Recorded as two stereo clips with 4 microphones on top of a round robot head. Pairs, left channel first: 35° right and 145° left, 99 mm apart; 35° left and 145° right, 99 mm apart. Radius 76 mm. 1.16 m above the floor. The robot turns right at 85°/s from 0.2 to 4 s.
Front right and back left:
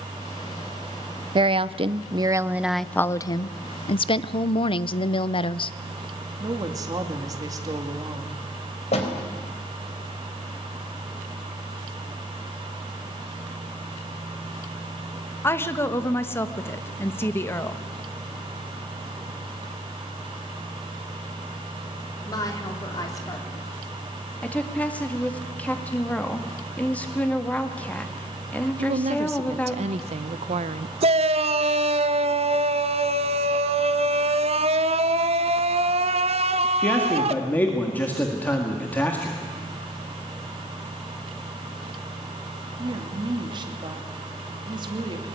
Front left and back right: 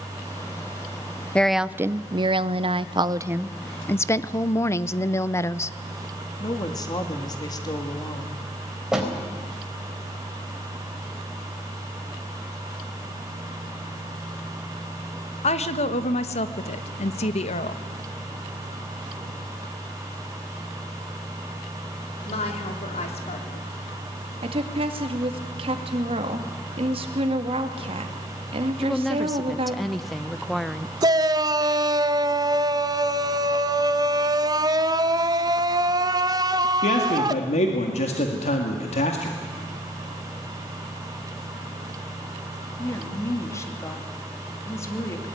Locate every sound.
1.4 s a woman speaking: 115° left, 0.6 m; by 5.7 s 20° right, 0.6 m
6.4 s a woman speaking: 90° left, 2 m
8.9 s a door slam: 60° right, 4 m
15.4 s a woman speaking: 30° left, 1.2 m
22.2 s a woman speaking: 20° left, 3.5 m
24.4 s a woman speaking: 115° right, 2 m
28.8 s a woman speaking: 125° left, 0.6 m
31.0 s a shout: 165° left, 1.0 m
36.8 s a man speaking: 40° left, 1.9 m
42.8 s a woman speaking: 100° left, 2.5 m